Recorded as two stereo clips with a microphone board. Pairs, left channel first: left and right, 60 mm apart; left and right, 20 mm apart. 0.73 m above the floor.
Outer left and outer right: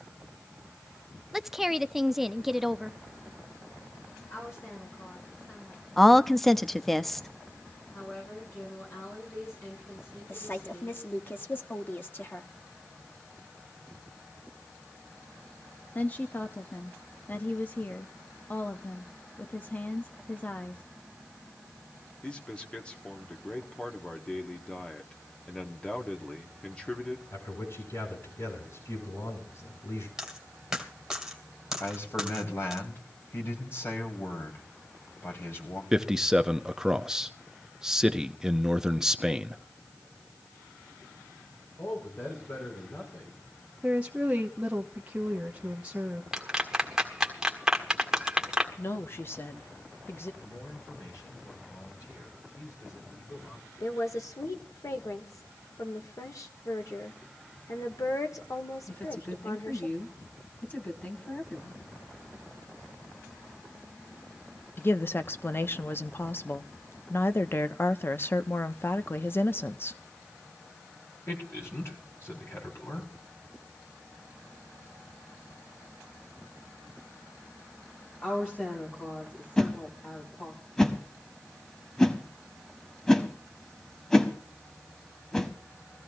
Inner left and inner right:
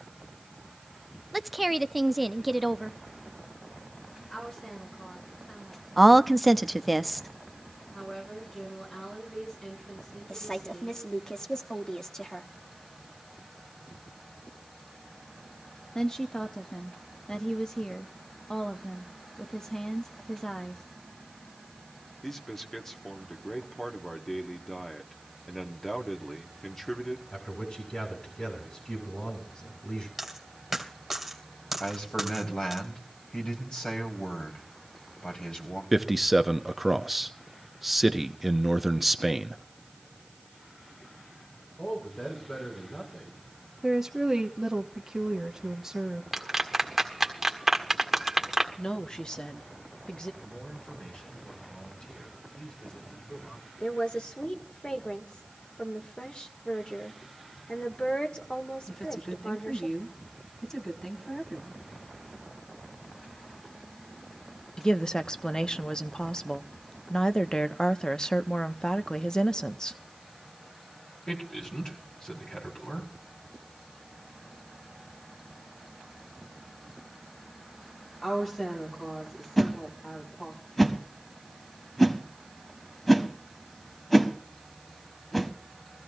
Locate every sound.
1.3 s a woman speaking: 5° right (ahead or behind), 0.5 m
4.3 s a woman speaking: 50° left (ahead or behind), 8.5 m
6.0 s a woman speaking: 5° left (ahead or behind), 0.7 m
7.9 s a woman speaking: 45° left (ahead or behind), 8 m
10.3 s a woman speaking: 40° left (ahead or behind), 1.3 m
15.9 s a woman speaking: 35° left (ahead or behind), 0.7 m
22.2 s a man speaking: 20° left (ahead or behind), 1.5 m
27.3 s a man speaking: 55° left (ahead or behind), 6.5 m
30.2 s a dropped coin: 10° right (ahead or behind), 2 m
31.8 s a man speaking: 45° left (ahead or behind), 4 m
35.9 s a man speaking: 10° right (ahead or behind), 0.8 m
41.8 s a man speaking: 50° left (ahead or behind), 6 m
43.8 s a woman speaking: 25° right (ahead or behind), 0.9 m
46.3 s a clap: 10° right (ahead or behind), 1.7 m
48.8 s a woman speaking: 45° left (ahead or behind), 1.0 m
50.4 s a man speaking: 65° left (ahead or behind), 7.5 m
53.8 s a woman speaking: 75° left (ahead or behind), 1.8 m
58.9 s a woman speaking: 35° left (ahead or behind), 2 m
64.8 s a woman speaking: 45° left (ahead or behind), 0.7 m
71.3 s a man speaking: 50° left (ahead or behind), 5 m
78.2 s a woman speaking: 30° left (ahead or behind), 3.5 m
79.6 s a whoosh: 15° left (ahead or behind), 1.5 m